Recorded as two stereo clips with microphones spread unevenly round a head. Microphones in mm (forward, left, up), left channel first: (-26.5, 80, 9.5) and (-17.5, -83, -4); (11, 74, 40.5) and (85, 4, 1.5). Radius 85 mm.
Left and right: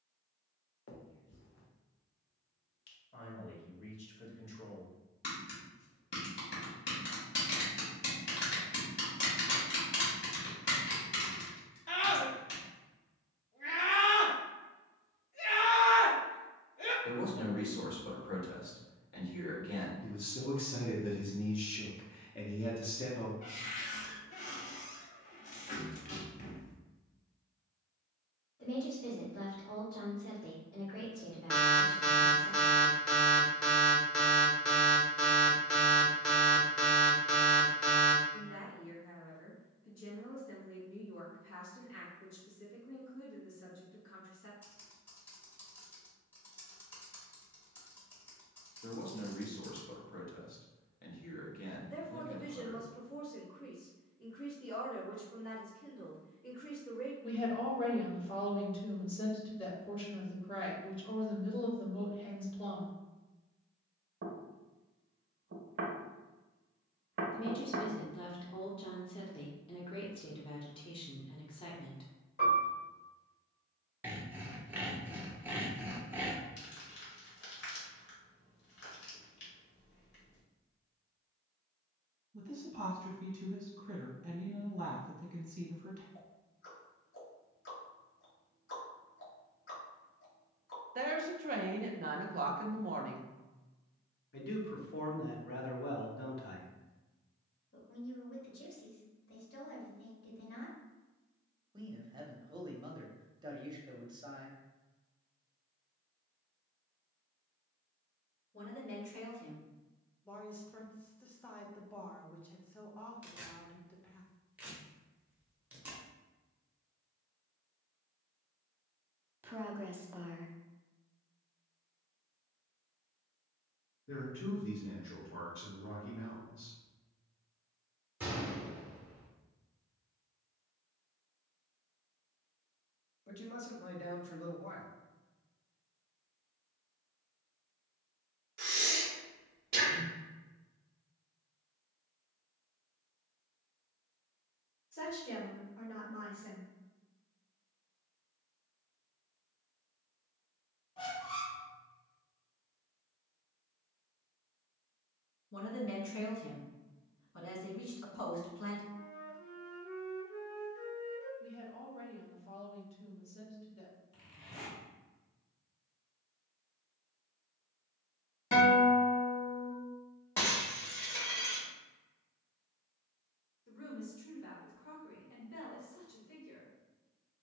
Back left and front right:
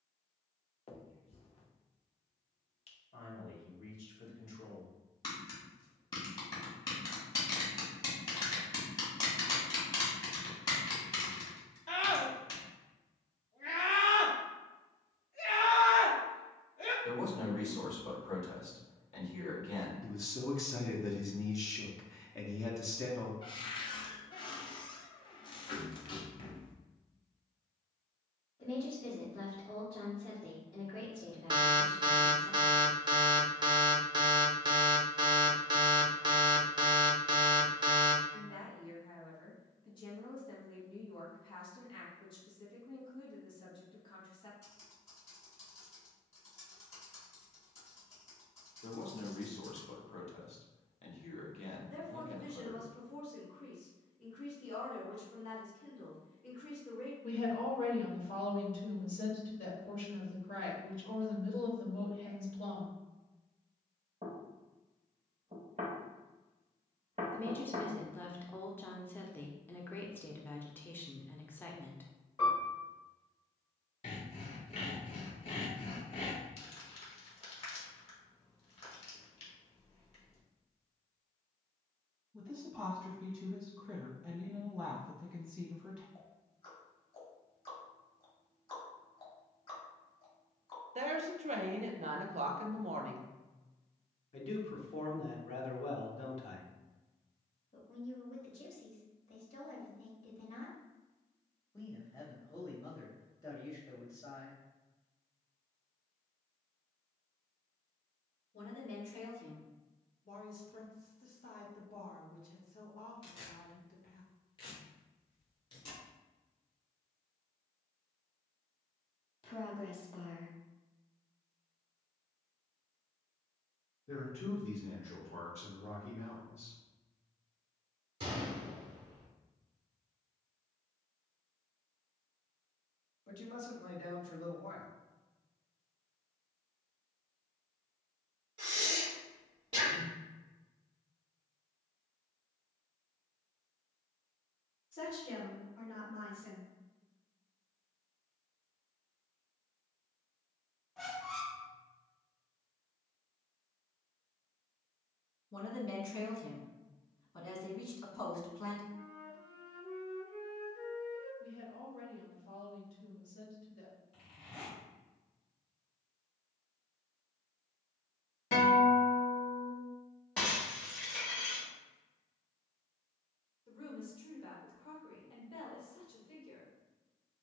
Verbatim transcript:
Finally, he reached for the control. There was no resource but a protest, and here again... He was so excited that his knees shook, and he had to stand on... The Major's visit left old John Sedley in a great state of agitation and anxiety. In that year, however, the General Assembly of New York passed an act which specifically included the subject of contraception. There was no resource but a protest, and here again... Therefore Lincoln division uttered, must perforce increase, increase the ardor which from that is kindled, increase the rate... We had already on the following tomb ascended to that portion of the crag which o'er the middle of the moat hangs plumb. The Major's visit left old John Sedley in a great state of agitation and excitement. With this apostrophe to his critter ending in a laugh at the conceit of her... There's a train at nine o'clock in the morning. I do perform that rather well, don't I? But when you were with the gypsies, they stole everything, did they not? Queen of Heaven, Holy Mother, Daryushka would sigh. One of the men trailed him. Marius thrust aside the bar which had so often allowed him to pass. Progress bar. There are two of these natural parks in the Rocky Mountains. But you mustn't lie down for a little while. Such gentlemen are not my sen. One of the men trailed him, but as they reached a post planted... We had already on the following tomb ascended to that... The room is strewn about with crockery, and Belle is such a figure.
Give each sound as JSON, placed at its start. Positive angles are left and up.
{"t": 0.9, "sound": "a finger snap", "azimuth_deg": 105, "distance_m": 0.7}
{"t": 3.1, "sound": "a man speaking", "azimuth_deg": 145, "distance_m": 1.8}
{"t": 5.2, "sound": "tapping", "azimuth_deg": 100, "distance_m": 1.4}
{"t": 11.9, "sound": "a scream", "azimuth_deg": 135, "distance_m": 1.4}
{"t": 17.0, "sound": "a man speaking", "azimuth_deg": 125, "distance_m": 1.7}
{"t": 20.0, "sound": "a man speaking", "azimuth_deg": 70, "distance_m": 0.6}
{"t": 23.4, "sound": "a cupboard door", "azimuth_deg": 90, "distance_m": 0.7}
{"t": 28.6, "sound": "a woman speaking", "azimuth_deg": 115, "distance_m": 1.9}
{"t": 31.5, "sound": "an alarm", "azimuth_deg": 10, "distance_m": 0.6}
{"t": 38.3, "sound": "a woman speaking", "azimuth_deg": 95, "distance_m": 1.3}
{"t": 44.6, "sound": "typing on a keyboard", "azimuth_deg": 160, "distance_m": 1.1}
{"t": 48.8, "sound": "a man speaking", "azimuth_deg": 120, "distance_m": 0.9}
{"t": 51.9, "sound": "a woman speaking", "azimuth_deg": 130, "distance_m": 1.5}
{"t": 57.2, "sound": "a woman speaking", "azimuth_deg": 155, "distance_m": 1.4}
{"t": 64.2, "sound": "knocking", "azimuth_deg": -110, "distance_m": 0.6}
{"t": 67.3, "sound": "a woman speaking", "azimuth_deg": 45, "distance_m": 0.7}
{"t": 72.4, "sound": "a piano", "azimuth_deg": 115, "distance_m": 1.7}
{"t": 74.0, "sound": "sawing", "azimuth_deg": -165, "distance_m": 0.7}
{"t": 76.6, "sound": "crumpling", "azimuth_deg": 110, "distance_m": 1.4}
{"t": 82.3, "sound": "a woman speaking", "azimuth_deg": -115, "distance_m": 1.2}
{"t": 86.2, "sound": "ticking", "azimuth_deg": 105, "distance_m": 1.5}
{"t": 91.0, "sound": "a woman speaking", "azimuth_deg": -40, "distance_m": 0.5}
{"t": 94.3, "sound": "a man speaking", "azimuth_deg": 110, "distance_m": 1.0}
{"t": 97.7, "sound": "a woman speaking", "azimuth_deg": 115, "distance_m": 1.8}
{"t": 101.7, "sound": "a man speaking", "azimuth_deg": -150, "distance_m": 0.8}
{"t": 108.5, "sound": "a woman speaking", "azimuth_deg": 140, "distance_m": 1.7}
{"t": 110.2, "sound": "a woman speaking", "azimuth_deg": 175, "distance_m": 0.9}
{"t": 113.2, "sound": "tearing paper", "azimuth_deg": -165, "distance_m": 0.9}
{"t": 119.4, "sound": "a woman speaking", "azimuth_deg": -160, "distance_m": 0.6}
{"t": 124.1, "sound": "a man speaking", "azimuth_deg": 115, "distance_m": 1.1}
{"t": 128.2, "sound": "a gunshot", "azimuth_deg": -5, "distance_m": 0.9}
{"t": 133.3, "sound": "a man speaking", "azimuth_deg": 140, "distance_m": 1.0}
{"t": 138.6, "sound": "breathing", "azimuth_deg": -115, "distance_m": 0.9}
{"t": 144.9, "sound": "a woman speaking", "azimuth_deg": 140, "distance_m": 1.7}
{"t": 151.0, "sound": "a squeak", "azimuth_deg": 85, "distance_m": 0.6}
{"t": 155.5, "sound": "a woman speaking", "azimuth_deg": 85, "distance_m": 1.2}
{"t": 158.9, "sound": "a flute", "azimuth_deg": 115, "distance_m": 1.8}
{"t": 161.4, "sound": "a woman speaking", "azimuth_deg": 145, "distance_m": 1.1}
{"t": 164.1, "sound": "a zipper", "azimuth_deg": 155, "distance_m": 1.4}
{"t": 168.5, "sound": "a guitar", "azimuth_deg": 150, "distance_m": 1.9}
{"t": 170.4, "sound": "breaking glass", "azimuth_deg": 145, "distance_m": 0.9}
{"t": 173.7, "sound": "a woman speaking", "azimuth_deg": 95, "distance_m": 1.0}